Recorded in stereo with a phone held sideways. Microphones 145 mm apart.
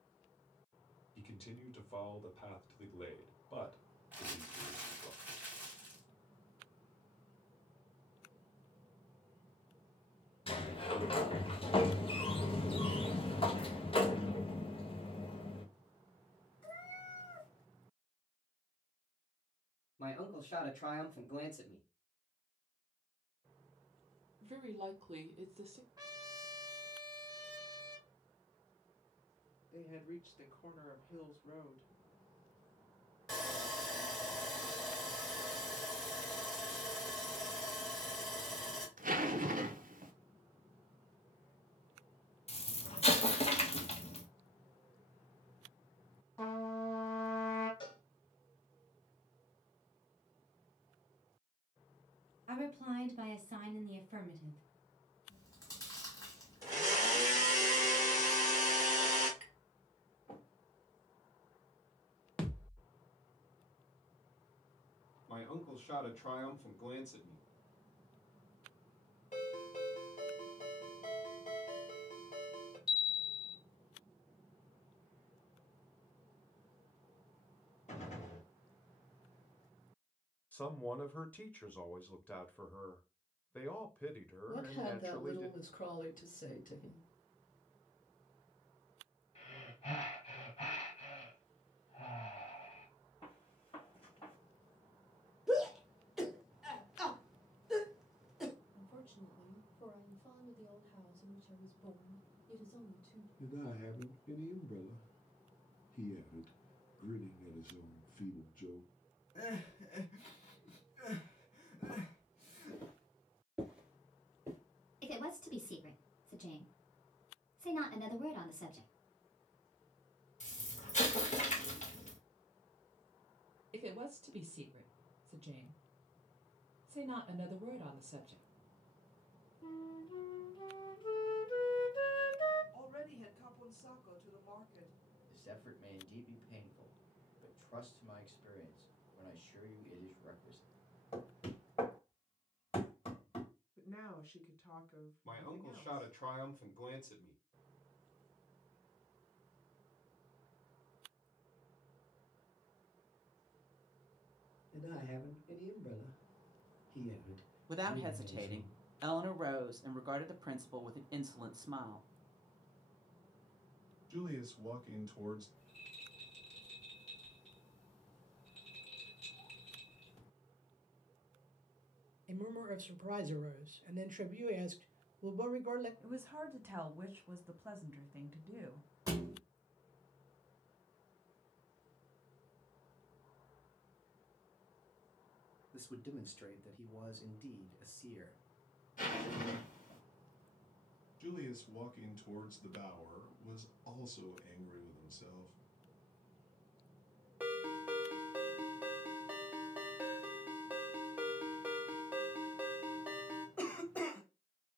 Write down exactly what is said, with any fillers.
He continued to follow the path to the glade, but the detour struck. My uncle shot a triumphant glance at me. Very likely it's the same. They had reached the corner of Hills Road. I replied by a sign in the affirmative. My uncle shot a triumphant glance at me. Some one of her teachers always looked out for her. They all pitied her. What and had that little did... Miss Crawley to say to him? Unfortunately, for I am fond of the old house in which I was born, it is only two. And I haven't any umbrella, he added, grinning at his own feeble joke. If it was to be secret, said Jane, say not another word on the subject. If it was to be secret, said Jane, say not another word on the subject. Already had Capunsacco to the market. This effort may indeed be painful, but trust to my experience when I assure you it is requisite. But now she could talk of my uncle else. Shot a triumphant glance at me. And I haven't any umbrella, he added. Without hesitating, Eleanor rose and regarded the principal with an insolent smile. Julius, walking towards... A murmur of surprise arose, and then Trabue asked, "Will Beauregard let..." It was hard to tell which was the pleasanter thing to do. This would demonstrate that he was indeed a seer. Julius, walking towards the bower, was also angry with himself.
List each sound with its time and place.
1.1 s a man speaking: 45° left (ahead or behind), 1.4 m
4.1 s crumpling: 10° right (ahead or behind), 1.2 m
10.5 s a sliding door: 40° left (ahead or behind), 0.6 m
16.6 s a cat meowing: 40° left (ahead or behind), 1.8 m
20.0 s a man speaking: 75° left (ahead or behind), 1.1 m
24.4 s a woman speaking: 50° right (ahead or behind), 0.8 m
26.0 s a trumpet: 25° right (ahead or behind), 0.8 m
29.7 s a woman speaking: 65° left (ahead or behind), 1.4 m
33.3 s sawing: centre (ahead or behind), 1.4 m
39.0 s a zipper: 85° right, 0.5 m
42.5 s an explosion: 50° left (ahead or behind), 0.7 m
46.4 s a trumpet: 20° left (ahead or behind), 1.6 m
47.8 s a cowbell: 35° left (ahead or behind), 0.9 m
52.5 s a woman speaking: 60° right (ahead or behind), 1.3 m
55.3 s chewing: 25° left (ahead or behind), 1.2 m
56.6 s a blender: 25° right (ahead or behind), 1.5 m
59.4 s tapping: 55° left (ahead or behind), 1.7 m
62.4 s a thud: 5° left (ahead or behind), 0.8 m
65.3 s a man speaking: 55° left (ahead or behind), 1.4 m
69.3 s a ringtone: 65° left (ahead or behind), 1.3 m
72.9 s a chime: 5° right (ahead or behind), 1.3 m
77.9 s a gunshot: 55° left (ahead or behind), 1.3 m
80.5 s a man speaking: 10° left (ahead or behind), 0.7 m
84.5 s a woman speaking: 75° left (ahead or behind), 1.6 m
89.3 s breathing: 45° left (ahead or behind), 1.6 m
93.2 s a gunshot: 45° left (ahead or behind), 1.8 m
95.5 s a shout: centre (ahead or behind), 1.1 m
98.7 s a woman speaking: 40° left (ahead or behind), 1.8 m
103.4 s a man speaking: 80° left, 1.6 m
109.3 s crying: 50° left (ahead or behind), 1.7 m
111.8 s footsteps: 30° left (ahead or behind), 1.6 m; by 114.6 s 25° right (ahead or behind), 1.6 m
115.0 s a woman speaking: 65° left (ahead or behind), 2.0 m
120.4 s an explosion: 60° left (ahead or behind), 1.1 m
123.7 s a woman speaking: 50° right (ahead or behind), 0.7 m
129.6 s a flute: 35° left (ahead or behind), 0.6 m
132.7 s a woman speaking: 55° left (ahead or behind), 1.5 m
135.3 s a man speaking: 40° left (ahead or behind), 1.5 m
141.1 s knocking: 40° left (ahead or behind), 1.7 m
143.8 s a woman speaking: 15° left (ahead or behind), 1.1 m
145.2 s a man speaking: 75° left (ahead or behind), 1.2 m
154.7 s a man speaking: 70° left (ahead or behind), 1.8 m
157.7 s a woman speaking: 30° right (ahead or behind), 0.5 m
164.1 s a man speaking: 30° right (ahead or behind), 1.2 m
165.6 s a rattle: 50° left (ahead or behind), 1.7 m
172.3 s a man speaking: 75° right (ahead or behind), 0.5 m
176.0 s a woman speaking: 15° right (ahead or behind), 0.7 m
179.1 s a thud: 25° right (ahead or behind), 1.1 m
185.7 s a man speaking: 15° left (ahead or behind), 0.8 m
189.0 s a zipper: 75° left (ahead or behind), 1.5 m
191.2 s a man speaking: 90° left, 1.5 m
197.4 s a ringtone: 15° right (ahead or behind), 0.6 m
203.6 s a cough: 10° left (ahead or behind), 1.1 m